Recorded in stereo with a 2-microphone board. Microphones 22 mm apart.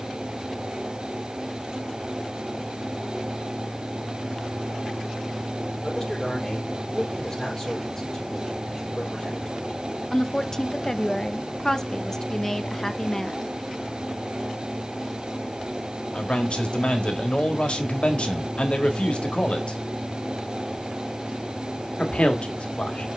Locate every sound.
5.8 s a man speaking: 10° left (ahead or behind), 3.5 m
10.1 s a woman speaking: 25° left (ahead or behind), 0.6 m
16.1 s a man speaking: 65° left (ahead or behind), 1.5 m
22.0 s a man speaking: 70° left (ahead or behind), 1.3 m